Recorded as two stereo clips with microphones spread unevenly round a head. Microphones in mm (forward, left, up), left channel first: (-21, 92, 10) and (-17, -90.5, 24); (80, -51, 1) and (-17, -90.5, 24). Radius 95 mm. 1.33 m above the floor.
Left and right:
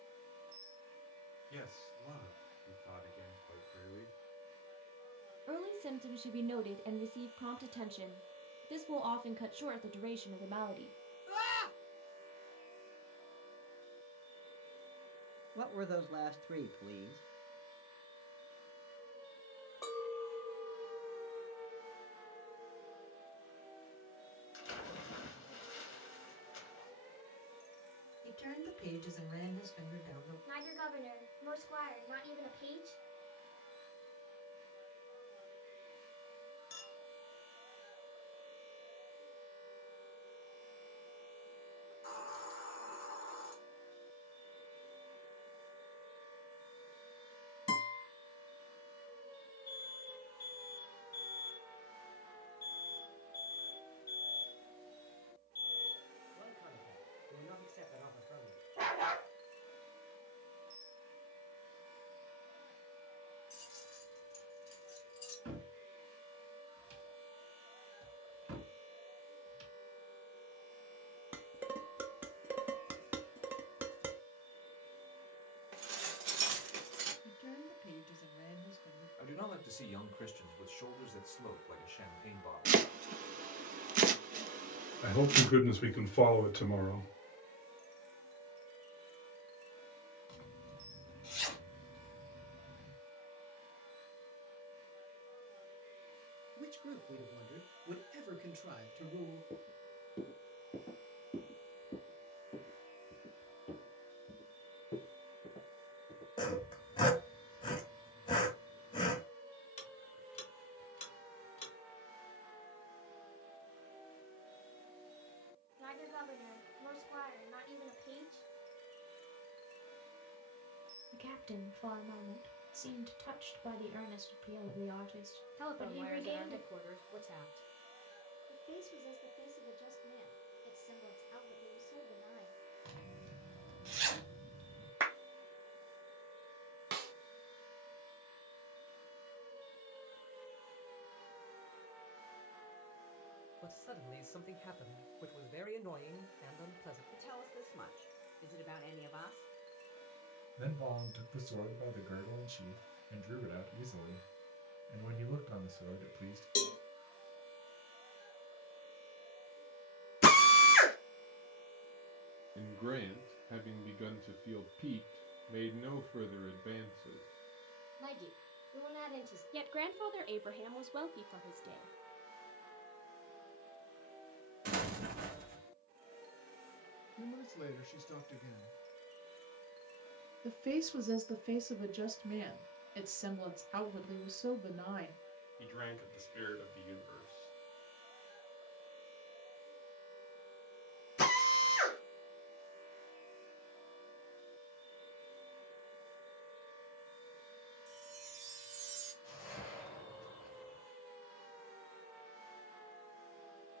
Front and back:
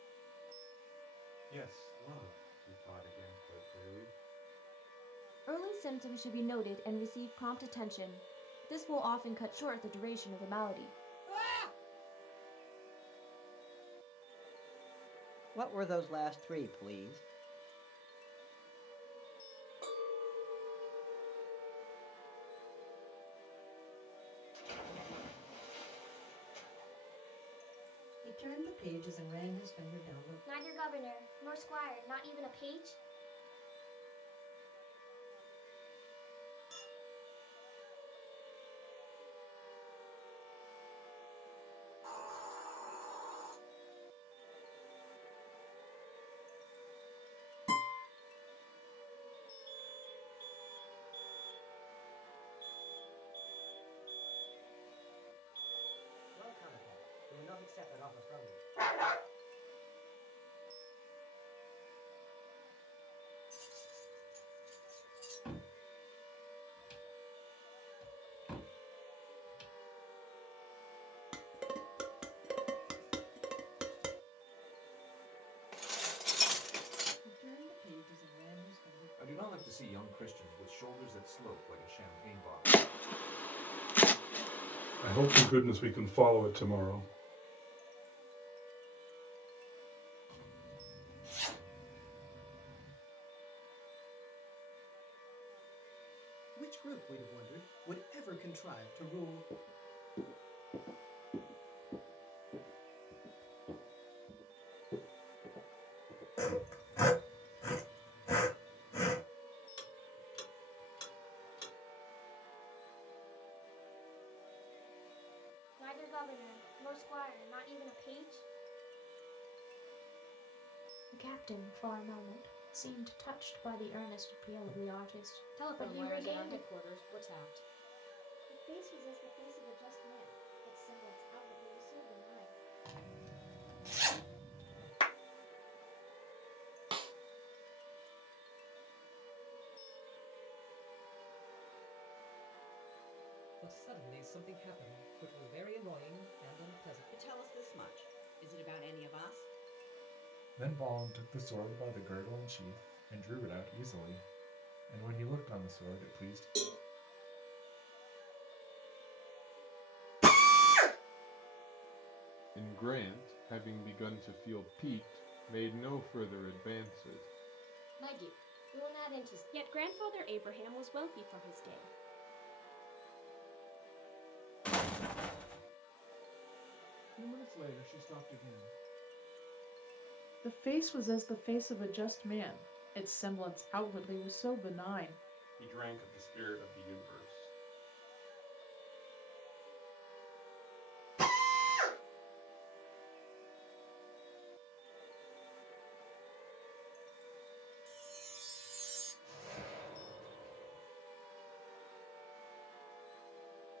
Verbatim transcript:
Yes, love, he thought again quite clearly. Early symptoms should be noted and receive prompt attention. This will often cut short the duration of the malady. Ah! What were those last three, please? He turned the pages and ran his finger down the... Neither governor, nor squire, not even a page? Well, Conrad, you will not accept that offer from me. He turned the pages and ran his finger... I do not like to see young Christians with shoulders that slope like a champagne bottle. I hope to goodness we can follow it tomorrow. Which group, we'd have wondered, would ever contrive to rule... Neither governor, nor squire, not even a page? The captain, for a moment, seemed touched by the earnest appeal of the artist. Telephone wires at our headquarters were tapped. The face was as the face of a just man. Its semblance outwardly was so benign. But suddenly something happened which was very annoying and unpleasant. Tell us this much. Is it about any of us? Then Balin took the sword by the girdle and sheath, and drew it out easily. And when he looked on the sword, it pleased him. And Grant, having begun to feel piqued, made no further advances. My dear, we will not anticipate. Yet Grandfather Abraham was wealthy for his day. A few minutes later, she stopped again. The face was as the face of a just man. Its semblance outwardly was so benign. He drank of the spirit of the universe.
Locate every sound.
1.5 s a man speaking: 110° left, 2 m; by 4.2 s 150° left, 1.9 m
5.5 s a woman speaking: 30° right, 0.8 m
11.3 s a scream: 100° left, 1.5 m
15.6 s a man speaking: 65° right, 0.7 m
19.8 s a clink: 165° left, 1.1 m
24.5 s a splash: 85° left, 1.2 m
28.2 s a woman speaking: 120° left, 3 m
30.5 s a woman speaking: 60° right, 1.5 m
36.7 s a clink: 120° left, 0.9 m
41.9 s a hiss: 130° left, 1.8 m
47.7 s a guitar: 130° left, 3.5 m
49.7 s an alarm: 125° left, 2.5 m
56.4 s a man speaking: 35° right, 1.7 m
58.8 s a dog barking: 45° right, 1.6 m
63.5 s keys jangling: 120° left, 3 m
65.5 s a cupboard door: 70° right, 2 m
71.3 s dishes clattering: 135° right, 0.5 m
75.7 s dishes clattering: 70° right, 1.1 m
77.2 s a woman speaking: 135° left, 1.0 m
79.2 s a man speaking: 140° left, 2 m
82.7 s chopping: 45° right, 0.6 m
85.0 s a man speaking: 125° left, 2.5 m
90.3 s a zipper: 105° left, 2.5 m
96.6 s a man speaking: 45° right, 1.4 m
99.5 s footsteps: 20° right, 1.5 m; by 106.3 s 135° left, 3.5 m
106.4 s sawing: 75° left, 1.1 m
109.8 s ticking: 65° left, 1.3 m
115.8 s a woman speaking: 55° right, 1.8 m
121.1 s a woman speaking: 30° right, 1.6 m
125.6 s a woman speaking: 10° right, 1.0 m
128.5 s a woman speaking: 140° left, 2.5 m
132.8 s a zipper: 90° right, 1.2 m
135.0 s a clap: 10° right, 1.1 m
136.9 s a snare drum: 125° right, 0.7 m
143.6 s a man speaking: 170° left, 0.9 m
147.1 s a woman speaking: 10° left, 0.7 m
150.6 s a man speaking: 90° right, 1.2 m
156.6 s a cowbell: 135° left, 0.9 m
160.2 s a drill: 115° left, 1.4 m
162.6 s a man speaking: 30° right, 0.7 m
168.0 s a woman speaking: 20° right, 1.1 m
169.5 s a woman speaking: 150° right, 0.6 m
174.7 s an explosion: 60° right, 1.0 m
177.2 s a man speaking: 115° left, 1.0 m
180.4 s a woman speaking: 45° right, 1.0 m
185.6 s a man speaking: 135° left, 1.9 m
191.2 s a drill: 115° left, 2.5 m
197.9 s a chime: 140° right, 0.7 m
199.2 s a whoosh: 135° left, 2.5 m